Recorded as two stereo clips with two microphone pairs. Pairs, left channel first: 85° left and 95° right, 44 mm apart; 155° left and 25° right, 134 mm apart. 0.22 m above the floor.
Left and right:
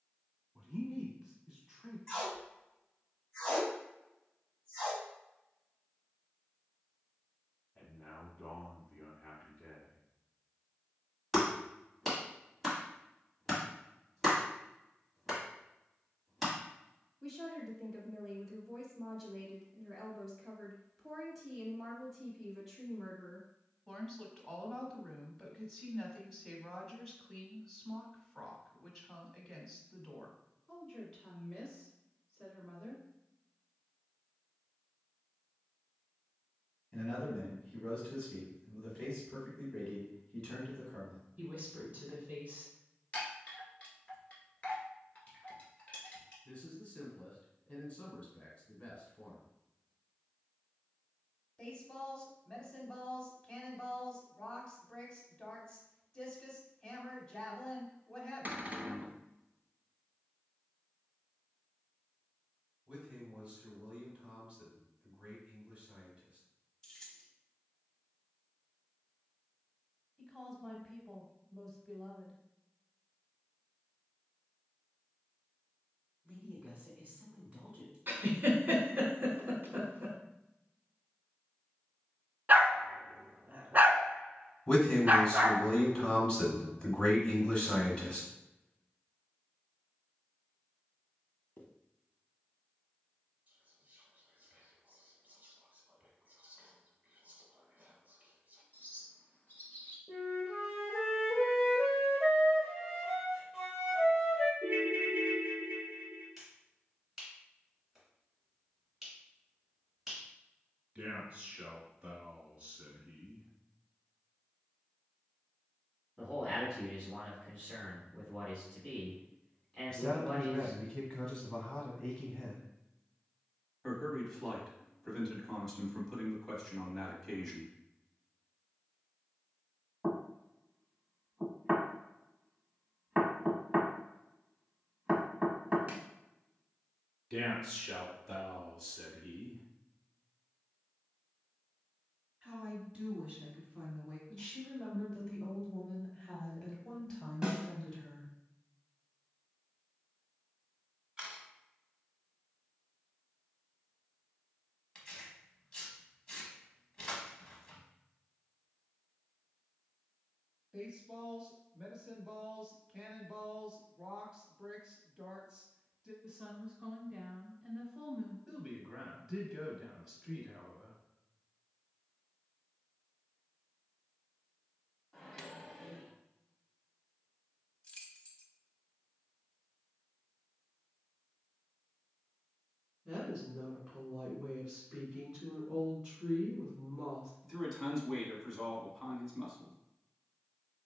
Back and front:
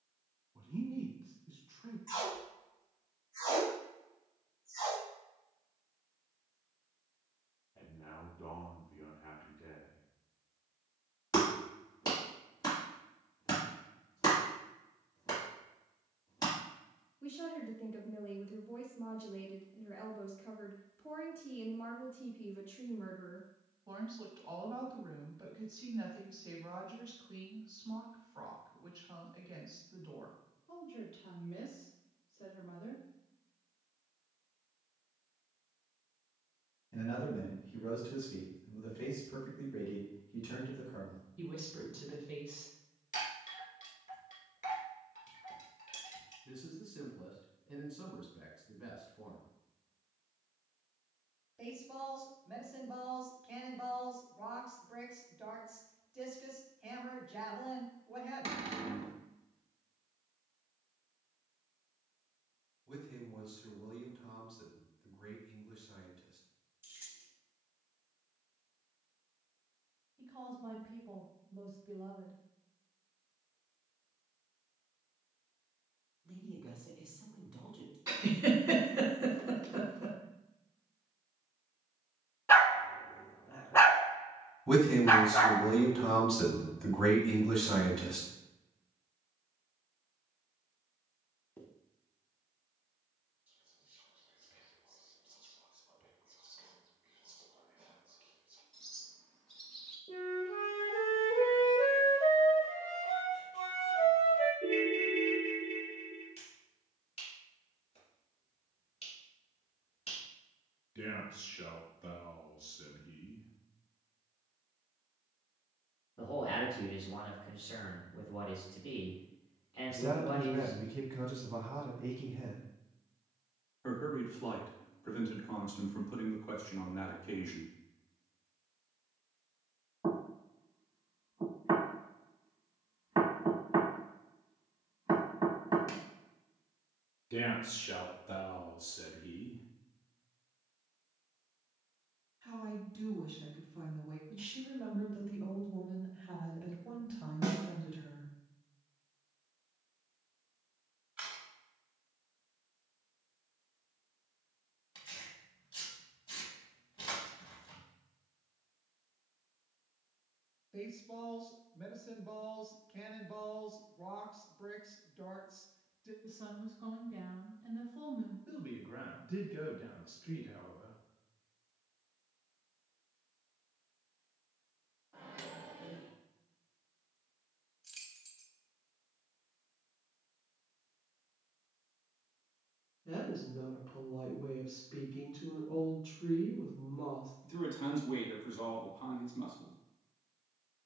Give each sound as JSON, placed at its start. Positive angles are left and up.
{"t": 0.6, "sound": "a man speaking", "azimuth_deg": -40, "distance_m": 1.4}
{"t": 2.1, "sound": "tape being pulled", "azimuth_deg": 150, "distance_m": 1.8}
{"t": 7.8, "sound": "a man speaking", "azimuth_deg": 130, "distance_m": 1.8}
{"t": 11.3, "sound": "a clap", "azimuth_deg": 175, "distance_m": 1.3}
{"t": 17.2, "sound": "a woman speaking", "azimuth_deg": 175, "distance_m": 1.0}
{"t": 23.9, "sound": "a woman speaking", "azimuth_deg": -10, "distance_m": 1.1}
{"t": 30.7, "sound": "a woman speaking", "azimuth_deg": 160, "distance_m": 1.9}
{"t": 36.9, "sound": "a man speaking", "azimuth_deg": 135, "distance_m": 1.3}
{"t": 41.4, "sound": "a woman speaking", "azimuth_deg": -85, "distance_m": 1.4}
{"t": 43.1, "sound": "a chime", "azimuth_deg": 140, "distance_m": 1.4}
{"t": 46.5, "sound": "a man speaking", "azimuth_deg": 50, "distance_m": 1.3}
{"t": 51.6, "sound": "a woman speaking", "azimuth_deg": 45, "distance_m": 1.1}
{"t": 58.5, "sound": "a cupboard door", "azimuth_deg": -55, "distance_m": 0.7}
{"t": 62.9, "sound": "a man speaking", "azimuth_deg": -105, "distance_m": 1.5}
{"t": 66.8, "sound": "keys jangling", "azimuth_deg": 25, "distance_m": 0.8}
{"t": 70.2, "sound": "a woman speaking", "azimuth_deg": -5, "distance_m": 1.0}
{"t": 76.2, "sound": "a woman speaking", "azimuth_deg": -100, "distance_m": 1.6}
{"t": 78.1, "sound": "a giggle", "azimuth_deg": -85, "distance_m": 0.9}
{"t": 82.5, "sound": "a dog barking", "azimuth_deg": -135, "distance_m": 0.6}
{"t": 84.7, "sound": "a man speaking", "azimuth_deg": 75, "distance_m": 1.4}
{"t": 91.6, "sound": "a zipper", "azimuth_deg": 85, "distance_m": 0.6}
{"t": 93.5, "sound": "whispering", "azimuth_deg": -100, "distance_m": 1.3}
{"t": 98.7, "sound": "a bird", "azimuth_deg": 70, "distance_m": 0.9}
{"t": 100.1, "sound": "a flute", "azimuth_deg": 180, "distance_m": 1.5}
{"t": 104.6, "sound": "a ringtone", "azimuth_deg": -50, "distance_m": 0.6}
{"t": 106.4, "sound": "a finger snap", "azimuth_deg": 180, "distance_m": 1.8}
{"t": 111.0, "sound": "a man speaking", "azimuth_deg": -65, "distance_m": 1.0}
{"t": 116.2, "sound": "a man speaking", "azimuth_deg": 155, "distance_m": 1.7}
{"t": 119.9, "sound": "a man speaking", "azimuth_deg": 15, "distance_m": 1.3}
{"t": 123.8, "sound": "a man speaking", "azimuth_deg": 165, "distance_m": 1.0}
{"t": 130.0, "sound": "knocking", "azimuth_deg": -45, "distance_m": 1.0}
{"t": 135.9, "sound": "chopping", "azimuth_deg": -140, "distance_m": 0.7}
{"t": 137.3, "sound": "a man speaking", "azimuth_deg": 160, "distance_m": 1.7}
{"t": 142.4, "sound": "a woman speaking", "azimuth_deg": -65, "distance_m": 1.6}
{"t": 144.3, "sound": "a woman speaking", "azimuth_deg": 35, "distance_m": 1.4}
{"t": 147.4, "sound": "a snare drum", "azimuth_deg": -50, "distance_m": 1.0}
{"t": 151.2, "sound": "a camera shutter", "azimuth_deg": -85, "distance_m": 1.3}
{"t": 154.9, "sound": "tearing paper", "azimuth_deg": 135, "distance_m": 0.9}
{"t": 160.7, "sound": "a woman speaking", "azimuth_deg": -120, "distance_m": 0.9}
{"t": 166.2, "sound": "a woman speaking", "azimuth_deg": -55, "distance_m": 1.0}
{"t": 168.5, "sound": "a man speaking", "azimuth_deg": -50, "distance_m": 1.0}
{"t": 175.1, "sound": "a microwave", "azimuth_deg": 5, "distance_m": 0.8}
{"t": 177.8, "sound": "keys jangling", "azimuth_deg": 60, "distance_m": 0.6}
{"t": 183.1, "sound": "a woman speaking", "azimuth_deg": 180, "distance_m": 1.8}
{"t": 187.4, "sound": "a man speaking", "azimuth_deg": 165, "distance_m": 1.4}